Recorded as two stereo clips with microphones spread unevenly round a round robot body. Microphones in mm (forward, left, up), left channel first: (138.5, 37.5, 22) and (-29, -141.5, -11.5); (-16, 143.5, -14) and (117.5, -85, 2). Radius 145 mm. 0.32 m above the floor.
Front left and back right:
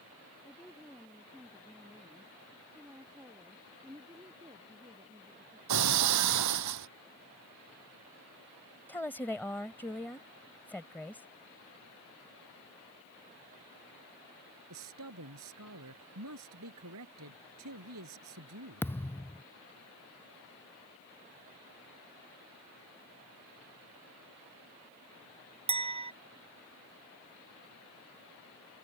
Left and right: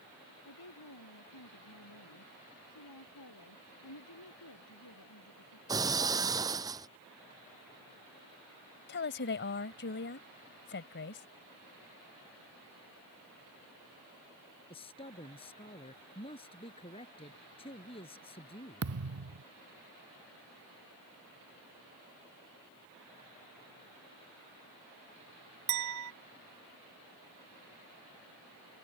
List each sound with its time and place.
0.5 s a woman speaking: 135° left; by 5.6 s 150° left
5.7 s breaking glass: 135° right
8.9 s a woman speaking: 135° left
14.7 s a man speaking: 170° right
18.8 s a thud: 35° right
25.7 s a clink: 80° right